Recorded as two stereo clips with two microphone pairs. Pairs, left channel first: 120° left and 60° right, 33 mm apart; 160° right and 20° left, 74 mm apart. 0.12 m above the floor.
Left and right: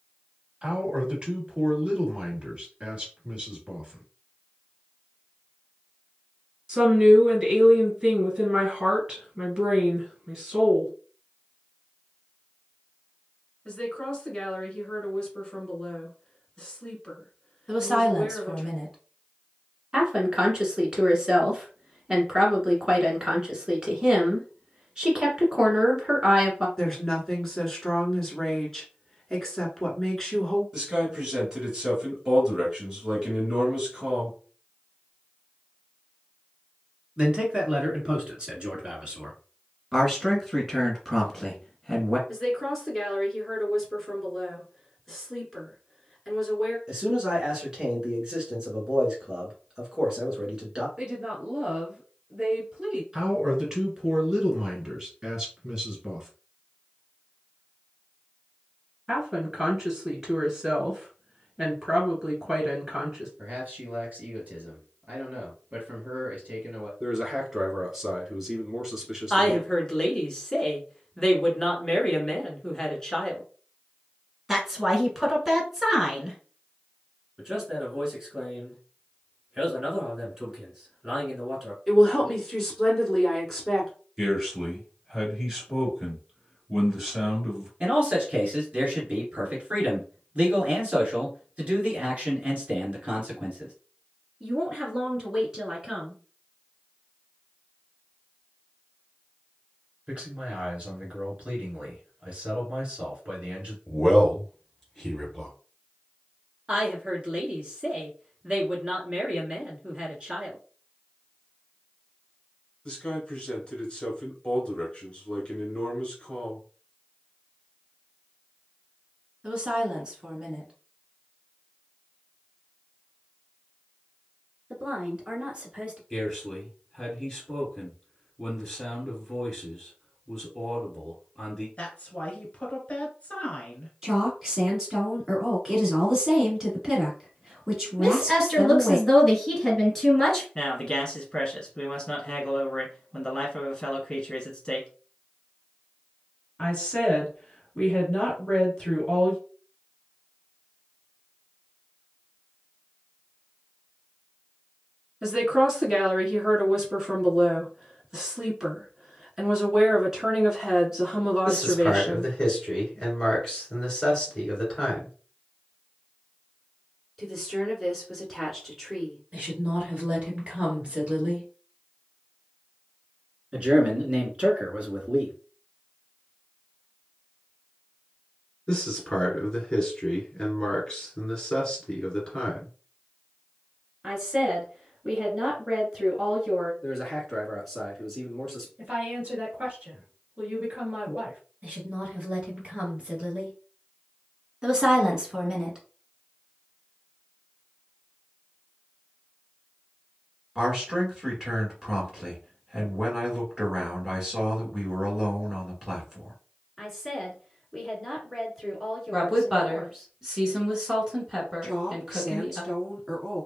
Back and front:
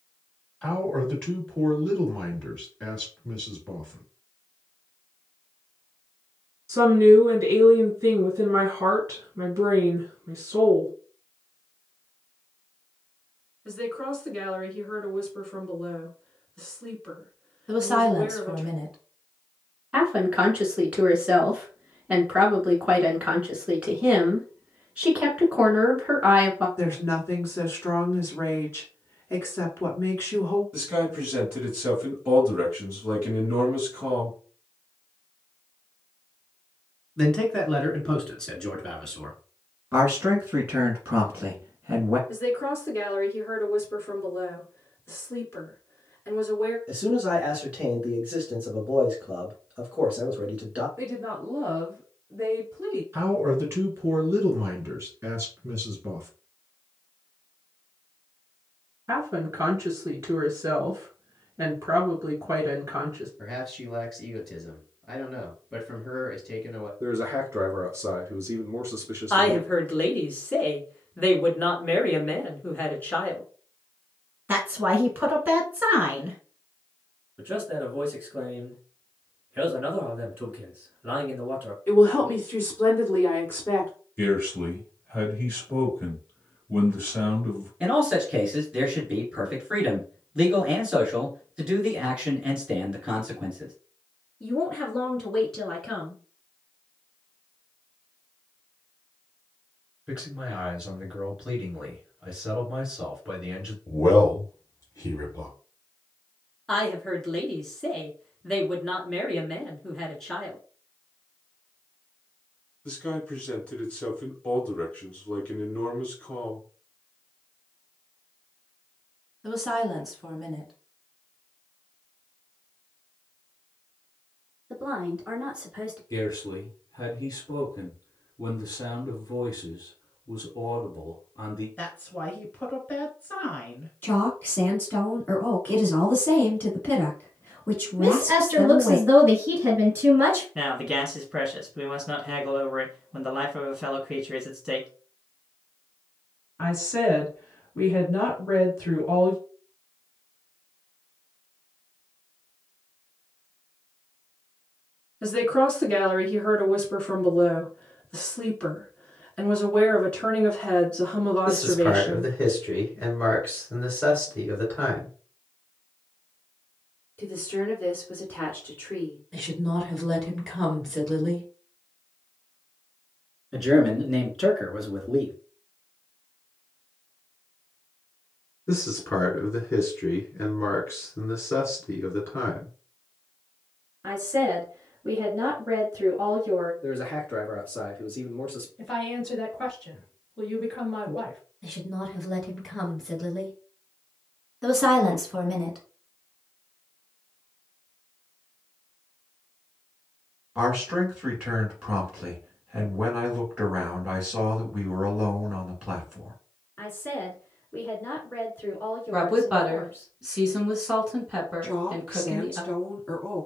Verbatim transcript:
"How are the two poor little minders?" asked Missus Boffin. "Some new and alien thing within my heart, my brain, my soul." As they crossed the gallery, he heard a whisper from below. The sleeper. There was silence for a minute. Half unconsciously to herself, and probably quite unconsciously to him, she kept a corner of her eye upon. There's nothing so strong as rage, except what makes you hope. The sky presented itself in all directions like an enormous calm. "Then take that letter and post it," said George Vavasor. Our strength returned promptly, and went. As they crossed the gallery, he heard a whisper from below. The sleeper. And was aware. As soon as I ascertained the existence of a boys' club, of course I was ready to die. They did not love, they plead. "How are the two poor little minders?" asked Missus Boffin. Half unconsciously to herself, and probably quite unconscious. Perhaps she lacks egotism. I don't know, but from her is taken away. There is a hack driver outside who is even more suspicious. I have heard ladies say they would not marry a man who had a child. That's why he put up that sign. But just then a voice exclaimed, "Here's another of them tokens, lying in the water." "It will help me through splendidly, I expect." Scarcely had he spoken when the sound of... In all such cases, there should be perfect freedom, legal and social, to do the action and stand the consequences. "You won't have long to wait till I come." Fixing my eyes on the girl pleadingly, I settled myself by the edge of... "Well," he replied. "I have heard ladies say they would not marry a man who had a child." The sky presented itself in all directions like an enormous calm. There was silence for a minute. "The blind are not supposed to..." Scarcely had he spoken when the sound of voices was audible on the... That's why he put up that sign. Chalk, sandstone, or oak, it is all the same to the Piddock, which Miss Esther looks away. As though the heat had been too much. Now, the gas is precious, but we must not haggle over it when the life of a fellow creature is at stake." I said we had not read through all... As they crossed the gallery, he heard a whisper from below. The sleeper. And was aware of a turning of heads, a hum of observation. This is part of the history and marks the necessity of the time. To the stern of this was attached a tree. "I should not have let him come," said Lily. A German named Turker was with Lee. This is part of the history and marks the necessity of the time. I said we had not read through all your... There is a hack driver outside who is even more suspicious. If I answer that question, will you become my wife? "I should not have let him come," said Lily. There was silence for a minute. Our strength returned promptly, and when I looked around, I saw that we were alone on the platform. I said we had not read through all your... Rub with butter, season with salt and pepper, chalk, and cook in the... Sandstone, or oak.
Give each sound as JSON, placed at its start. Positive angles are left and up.
{"t": 0.6, "sound": "a man speaking", "azimuth_deg": -90, "distance_m": 1.5}
{"t": 6.7, "sound": "a woman speaking", "azimuth_deg": -5, "distance_m": 1.6}
{"t": 13.7, "sound": "a woman speaking", "azimuth_deg": 135, "distance_m": 1.2}
{"t": 17.7, "sound": "a woman speaking", "azimuth_deg": -40, "distance_m": 1.0}
{"t": 19.9, "sound": "a woman speaking", "azimuth_deg": -30, "distance_m": 1.1}
{"t": 26.8, "sound": "a woman speaking", "azimuth_deg": -160, "distance_m": 1.2}
{"t": 30.7, "sound": "a man speaking", "azimuth_deg": -15, "distance_m": 1.6}
{"t": 37.2, "sound": "a man speaking", "azimuth_deg": -85, "distance_m": 1.3}
{"t": 39.9, "sound": "a man speaking", "azimuth_deg": 20, "distance_m": 1.1}
{"t": 42.3, "sound": "a woman speaking", "azimuth_deg": -145, "distance_m": 1.5}
{"t": 46.9, "sound": "a man speaking", "azimuth_deg": -30, "distance_m": 1.4}
{"t": 51.0, "sound": "a woman speaking", "azimuth_deg": -25, "distance_m": 1.4}
{"t": 53.1, "sound": "a man speaking", "azimuth_deg": -5, "distance_m": 1.6}
{"t": 59.1, "sound": "a woman speaking", "azimuth_deg": 5, "distance_m": 1.6}
{"t": 63.4, "sound": "a man speaking", "azimuth_deg": -75, "distance_m": 1.7}
{"t": 67.0, "sound": "a man speaking", "azimuth_deg": 5, "distance_m": 1.3}
{"t": 69.3, "sound": "a woman speaking", "azimuth_deg": 180, "distance_m": 1.1}
{"t": 74.5, "sound": "a woman speaking", "azimuth_deg": -5, "distance_m": 1.1}
{"t": 77.4, "sound": "a man speaking", "azimuth_deg": -10, "distance_m": 1.6}
{"t": 81.9, "sound": "a woman speaking", "azimuth_deg": -155, "distance_m": 1.5}
{"t": 84.2, "sound": "a man speaking", "azimuth_deg": -130, "distance_m": 1.9}
{"t": 87.8, "sound": "a man speaking", "azimuth_deg": -55, "distance_m": 1.7}
{"t": 94.4, "sound": "a woman speaking", "azimuth_deg": -85, "distance_m": 1.4}
{"t": 100.1, "sound": "a man speaking", "azimuth_deg": -55, "distance_m": 1.8}
{"t": 103.9, "sound": "a man speaking", "azimuth_deg": -150, "distance_m": 1.5}
{"t": 106.7, "sound": "a woman speaking", "azimuth_deg": -80, "distance_m": 1.3}
{"t": 112.8, "sound": "a man speaking", "azimuth_deg": 145, "distance_m": 1.2}
{"t": 119.4, "sound": "a woman speaking", "azimuth_deg": -65, "distance_m": 1.2}
{"t": 124.7, "sound": "a woman speaking", "azimuth_deg": -45, "distance_m": 1.3}
{"t": 126.1, "sound": "a man speaking", "azimuth_deg": -160, "distance_m": 1.4}
{"t": 131.8, "sound": "a woman speaking", "azimuth_deg": 150, "distance_m": 1.3}
{"t": 134.0, "sound": "a woman speaking", "azimuth_deg": -120, "distance_m": 1.9}
{"t": 138.0, "sound": "a woman speaking", "azimuth_deg": 25, "distance_m": 1.2}
{"t": 140.6, "sound": "a man speaking", "azimuth_deg": 95, "distance_m": 1.1}
{"t": 146.6, "sound": "a woman speaking", "azimuth_deg": 170, "distance_m": 1.7}
{"t": 155.2, "sound": "a woman speaking", "azimuth_deg": -105, "distance_m": 1.3}
{"t": 161.4, "sound": "a man speaking", "azimuth_deg": -170, "distance_m": 1.7}
{"t": 167.2, "sound": "a woman speaking", "azimuth_deg": -145, "distance_m": 1.5}
{"t": 169.3, "sound": "a woman speaking", "azimuth_deg": -70, "distance_m": 1.7}
{"t": 173.5, "sound": "a man speaking", "azimuth_deg": -65, "distance_m": 1.2}
{"t": 178.7, "sound": "a man speaking", "azimuth_deg": -175, "distance_m": 1.7}
{"t": 184.0, "sound": "a woman speaking", "azimuth_deg": -5, "distance_m": 1.2}
{"t": 186.8, "sound": "a man speaking", "azimuth_deg": -140, "distance_m": 1.2}
{"t": 188.8, "sound": "a woman speaking", "azimuth_deg": -85, "distance_m": 1.5}
{"t": 191.6, "sound": "a woman speaking", "azimuth_deg": -65, "distance_m": 1.9}
{"t": 194.6, "sound": "a woman speaking", "azimuth_deg": -65, "distance_m": 1.1}
{"t": 200.6, "sound": "a man speaking", "azimuth_deg": -35, "distance_m": 1.5}
{"t": 206.8, "sound": "a woman speaking", "azimuth_deg": -130, "distance_m": 1.5}
{"t": 209.1, "sound": "a woman speaking", "azimuth_deg": -45, "distance_m": 1.4}
{"t": 211.6, "sound": "a woman speaking", "azimuth_deg": -115, "distance_m": 1.3}